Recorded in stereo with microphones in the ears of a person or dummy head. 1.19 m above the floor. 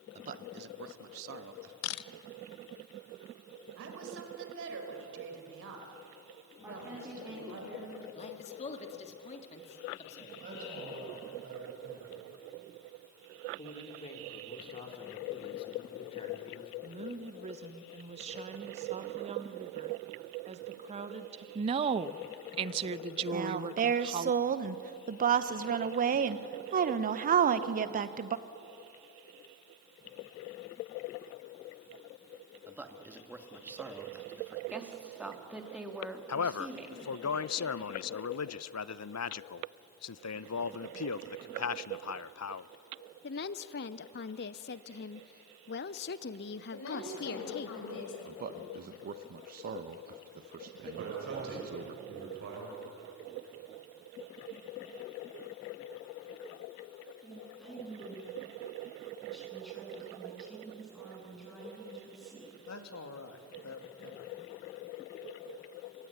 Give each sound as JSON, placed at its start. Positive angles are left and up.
{"t": 0.1, "sound": "a man speaking", "side_deg": -35, "distance_m": 0.9}
{"t": 1.8, "sound": "a camera shutter", "side_deg": 85, "distance_m": 0.8}
{"t": 3.8, "sound": "a woman speaking", "side_deg": -70, "distance_m": 4.5}
{"t": 6.6, "sound": "a woman speaking", "side_deg": -10, "distance_m": 4.0}
{"t": 8.2, "sound": "a man speaking", "side_deg": 35, "distance_m": 1.9}
{"t": 10.4, "sound": "a man speaking", "side_deg": -45, "distance_m": 7.5}
{"t": 13.6, "sound": "a man speaking", "side_deg": 30, "distance_m": 3.0}
{"t": 16.8, "sound": "a woman speaking", "side_deg": -30, "distance_m": 0.9}
{"t": 21.6, "sound": "a woman speaking", "side_deg": -30, "distance_m": 0.7}
{"t": 23.3, "sound": "a woman speaking", "side_deg": -40, "distance_m": 0.8}
{"t": 32.7, "sound": "a man speaking", "side_deg": -10, "distance_m": 1.7}
{"t": 34.7, "sound": "a woman speaking", "side_deg": 0, "distance_m": 2.0}
{"t": 36.3, "sound": "a man speaking", "side_deg": 75, "distance_m": 0.6}
{"t": 43.2, "sound": "a woman speaking", "side_deg": 45, "distance_m": 0.5}
{"t": 46.7, "sound": "a woman speaking", "side_deg": 70, "distance_m": 5.0}
{"t": 48.2, "sound": "a man speaking", "side_deg": -40, "distance_m": 0.7}
{"t": 51.0, "sound": "a man speaking", "side_deg": -60, "distance_m": 5.5}
{"t": 57.2, "sound": "a woman speaking", "side_deg": 0, "distance_m": 10.0}
{"t": 62.7, "sound": "a man speaking", "side_deg": 75, "distance_m": 2.0}